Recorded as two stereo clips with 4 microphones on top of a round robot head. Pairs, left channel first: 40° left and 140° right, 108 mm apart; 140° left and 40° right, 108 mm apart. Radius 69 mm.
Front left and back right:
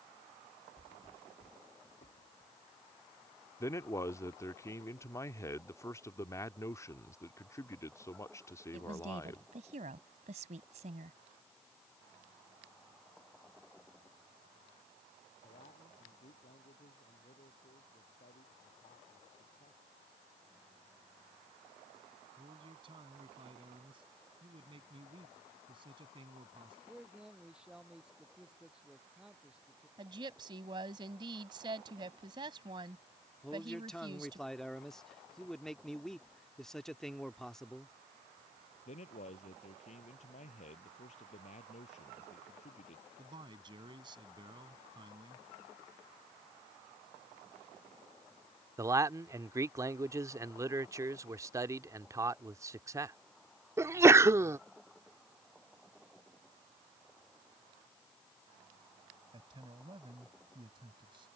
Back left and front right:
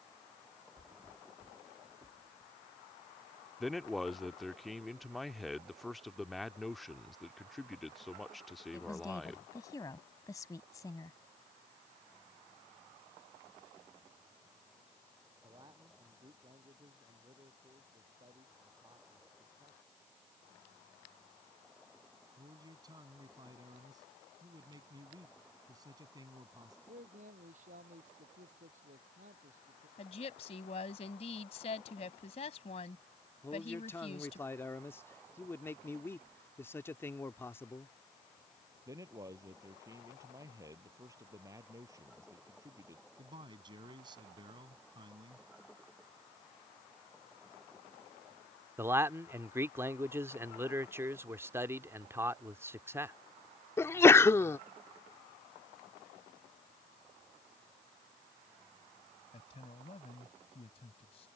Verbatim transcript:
Then it was that there came into my head the first of the mad notions that contributed so much to save our lives. It was David, the hero, the sweet singer. The Latin and Greek languages and literatures were studied and taught with success. Hold your tongue, replied Aramis. It would make me weep if such a thing were possible. Here again we shall meet statistics with counter-statistics. A gypsy was indeed said to have possessed one, Hold but he your tongue, replied to... Aramis. It would make me weep if such a thing were possible. Then it was that there came into my head the first of the mad notions that contributed. Goodbye, Jerry, said Beryl, kindly. The Latin and Greek languages and literatures were studied and taught with success. At ten or eleven, he attempted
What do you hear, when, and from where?
0.8 s a thud: 20° left
3.6 s a man speaking: 50° left
8.7 s a woman speaking: 160° right
15.4 s a man speaking: 15° left
22.4 s a man speaking: 100° right
26.9 s a man speaking: 55° right
30.0 s a woman speaking: 170° left
33.4 s a man speaking: 120° left
38.9 s a man speaking: 20° left
43.2 s a man speaking: 90° right
48.8 s a man speaking: 95° right
53.8 s a sneeze: 175° right
59.3 s a man speaking: 175° left